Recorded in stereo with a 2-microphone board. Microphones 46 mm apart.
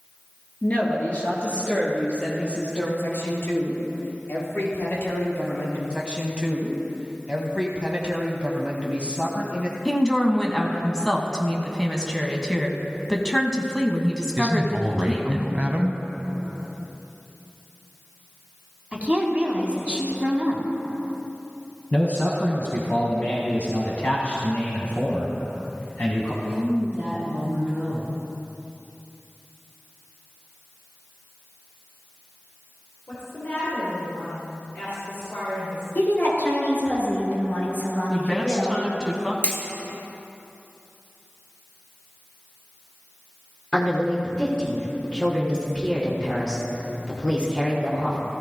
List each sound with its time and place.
0.6 s a woman speaking: 40° left (ahead or behind), 3 m; by 2.9 s 25° left (ahead or behind), 4 m
3.0 s a man speaking: 55° left (ahead or behind), 3.5 m
5.9 s a man speaking: 25° right (ahead or behind), 1.3 m
9.8 s a woman speaking: 15° left (ahead or behind), 1.5 m
14.4 s a man speaking: 35° right (ahead or behind), 1.2 m
18.9 s a woman speaking: 35° right (ahead or behind), 1.9 m
21.9 s a man speaking: 40° left (ahead or behind), 1.4 m
26.4 s a woman speaking: 45° left (ahead or behind), 3.5 m
33.1 s a woman speaking: 50° left (ahead or behind), 3.5 m
36.0 s a woman speaking: 45° left (ahead or behind), 4.5 m
38.1 s a woman speaking: 15° left (ahead or behind), 1.3 m
39.4 s hammering: 30° left (ahead or behind), 1.8 m
43.7 s a woman speaking: 20° left (ahead or behind), 4 m